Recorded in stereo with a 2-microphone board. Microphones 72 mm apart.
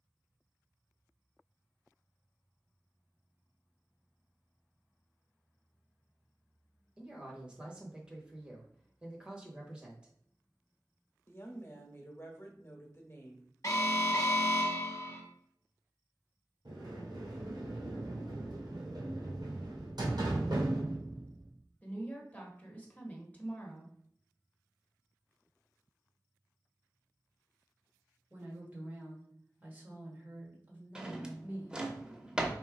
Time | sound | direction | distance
7.0 | a man speaking | 15° right (ahead or behind) | 0.9 m
11.3 | a woman speaking | 35° left (ahead or behind) | 1.1 m
13.6 | an alarm | 45° left (ahead or behind) | 1.3 m
16.6 | a sliding door | 75° right (ahead or behind) | 2 m
21.8 | a woman speaking | 20° left (ahead or behind) | 1.2 m
28.3 | a woman speaking | 25° right (ahead or behind) | 1.8 m
30.9 | a drawer | 10° right (ahead or behind) | 0.7 m